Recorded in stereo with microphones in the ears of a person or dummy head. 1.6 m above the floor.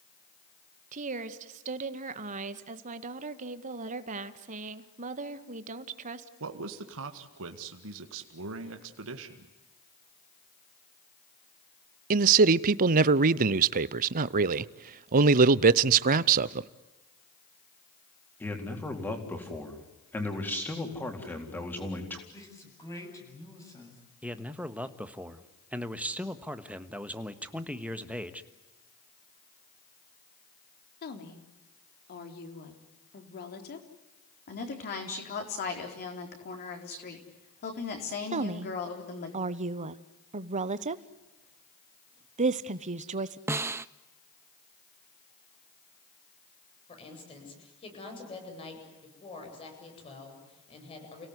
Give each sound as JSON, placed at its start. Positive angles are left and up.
{"t": 0.9, "sound": "a woman speaking", "side_deg": -45, "distance_m": 1.7}
{"t": 6.4, "sound": "a man speaking", "side_deg": -75, "distance_m": 1.8}
{"t": 12.1, "sound": "a man speaking", "side_deg": -50, "distance_m": 0.8}
{"t": 18.4, "sound": "a man speaking", "side_deg": 10, "distance_m": 4.0}
{"t": 22.3, "sound": "a man speaking", "side_deg": 15, "distance_m": 8.5}
{"t": 24.2, "sound": "a man speaking", "side_deg": -10, "distance_m": 1.5}
{"t": 31.0, "sound": "a woman speaking", "side_deg": 45, "distance_m": 3.5}
{"t": 34.5, "sound": "a woman speaking", "side_deg": 45, "distance_m": 4.0}
{"t": 38.3, "sound": "a woman speaking", "side_deg": -35, "distance_m": 1.0}
{"t": 43.5, "sound": "a snare drum", "side_deg": -15, "distance_m": 0.6}
{"t": 46.9, "sound": "a woman speaking", "side_deg": 25, "distance_m": 8.5}